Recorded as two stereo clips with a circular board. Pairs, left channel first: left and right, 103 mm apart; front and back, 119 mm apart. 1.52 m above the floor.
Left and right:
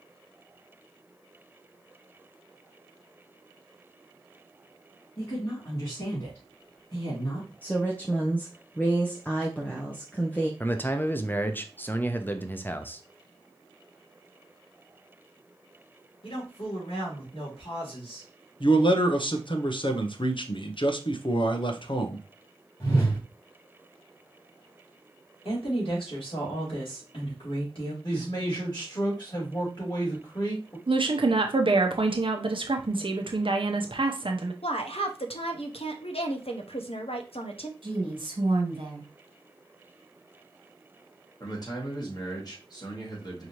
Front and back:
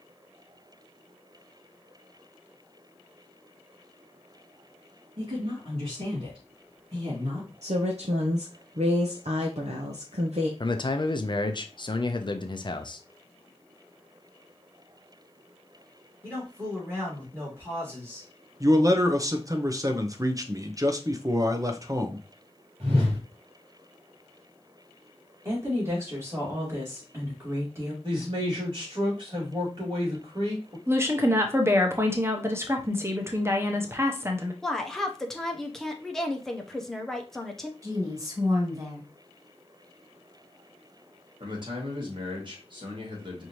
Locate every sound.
5.2 s a woman speaking: 145° left, 2.5 m
7.6 s a woman speaking: 165° left, 0.6 m
10.6 s a man speaking: 25° left, 0.5 m
16.2 s a man speaking: 110° left, 2.5 m
18.6 s a man speaking: 120° left, 0.6 m
22.8 s a whoosh: 145° left, 2.5 m
25.4 s a woman speaking: 115° left, 2.5 m
28.0 s a man speaking: 135° left, 2.5 m
30.9 s a woman speaking: 115° right, 0.7 m
34.6 s a woman speaking: 85° left, 0.7 m
37.8 s a woman speaking: 120° right, 1.4 m
41.4 s a man speaking: 135° left, 1.6 m